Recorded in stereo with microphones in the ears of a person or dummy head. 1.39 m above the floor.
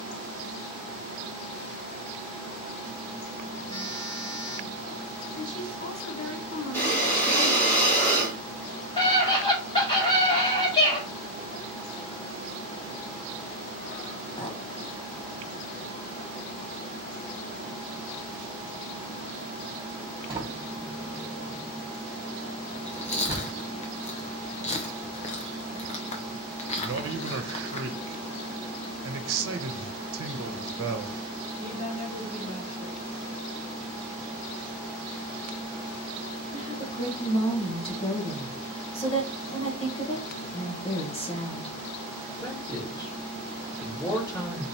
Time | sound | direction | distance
3.7 | a phone buzzing | 35° left (ahead or behind) | 3 m
5.3 | a woman speaking | 65° left (ahead or behind) | 2.5 m
6.7 | breathing | 15° left (ahead or behind) | 2 m
9.0 | a scream | 30° left (ahead or behind) | 3.5 m
14.4 | a clink | 25° left (ahead or behind) | 1.1 m
20.3 | a sliding door | 20° right (ahead or behind) | 1.5 m
22.8 | chewing | 35° left (ahead or behind) | 0.7 m
26.8 | a man speaking | 70° right (ahead or behind) | 0.9 m
31.6 | a woman speaking | 40° left (ahead or behind) | 2 m
36.5 | a woman speaking | 30° left (ahead or behind) | 1.2 m
42.4 | a man speaking | 25° left (ahead or behind) | 3.5 m